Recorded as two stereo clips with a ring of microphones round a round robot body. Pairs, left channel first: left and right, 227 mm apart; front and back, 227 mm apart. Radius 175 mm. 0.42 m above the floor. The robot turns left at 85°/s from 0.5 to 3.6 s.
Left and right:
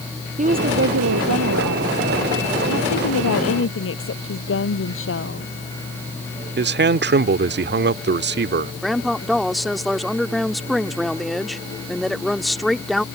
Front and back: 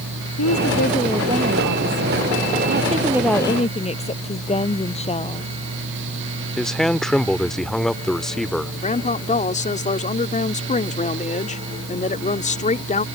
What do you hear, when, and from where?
0.4 s a woman speaking: 35° right; by 5.5 s 60° left
6.6 s a man speaking: 85° right
8.8 s a woman speaking: straight ahead